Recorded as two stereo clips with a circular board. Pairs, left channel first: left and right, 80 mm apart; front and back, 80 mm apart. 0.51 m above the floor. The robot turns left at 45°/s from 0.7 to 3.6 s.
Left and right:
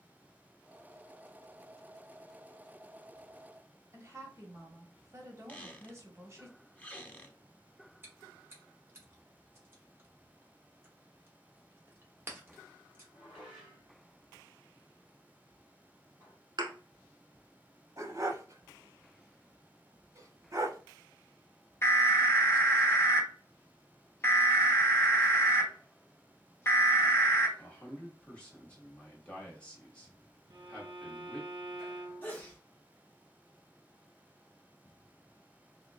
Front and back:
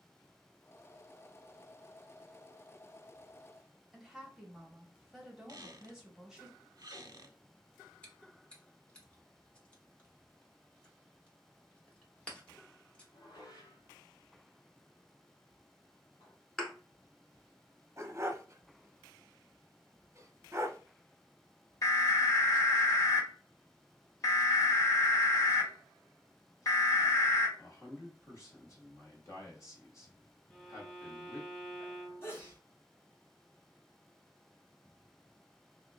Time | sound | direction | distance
3.9 | a woman speaking | 100° right | 0.8 m
5.5 | a squeak | 160° left | 0.5 m
8.0 | chewing | 60° right | 0.7 m
13.1 | dishes clattering | 10° right | 1.5 m
16.6 | a thud | 85° right | 0.8 m
18.0 | a dog barking | 125° right | 0.5 m
21.8 | an alarm | 40° left | 0.7 m
27.6 | a man speaking | 25° left | 1.1 m
30.5 | a violin | 75° right | 0.9 m
32.2 | a sneeze | 40° left | 0.9 m